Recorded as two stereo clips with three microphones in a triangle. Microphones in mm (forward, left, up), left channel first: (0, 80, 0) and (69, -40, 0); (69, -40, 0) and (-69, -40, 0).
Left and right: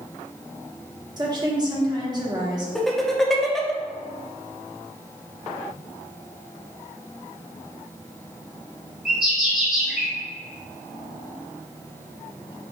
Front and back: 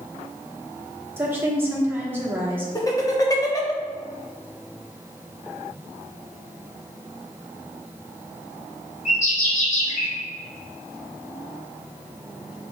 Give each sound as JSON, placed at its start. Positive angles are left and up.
{"t": 1.2, "sound": "a woman speaking", "azimuth_deg": -110, "distance_m": 1.1}
{"t": 2.8, "sound": "laughter", "azimuth_deg": 35, "distance_m": 0.7}
{"t": 9.1, "sound": "a bird", "azimuth_deg": 25, "distance_m": 1.8}